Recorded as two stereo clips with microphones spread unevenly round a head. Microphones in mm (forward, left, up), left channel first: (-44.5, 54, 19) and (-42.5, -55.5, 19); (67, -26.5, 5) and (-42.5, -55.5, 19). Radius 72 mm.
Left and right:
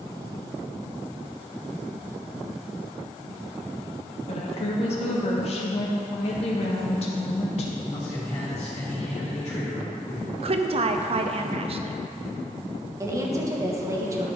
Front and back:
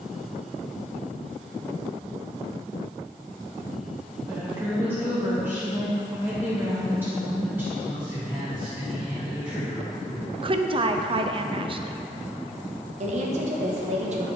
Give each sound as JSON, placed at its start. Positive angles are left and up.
{"t": 4.3, "sound": "a woman speaking", "azimuth_deg": 120, "distance_m": 1.6}
{"t": 7.8, "sound": "a man speaking", "azimuth_deg": 110, "distance_m": 2.5}
{"t": 10.4, "sound": "a woman speaking", "azimuth_deg": -120, "distance_m": 0.7}
{"t": 13.0, "sound": "a woman speaking", "azimuth_deg": -150, "distance_m": 1.3}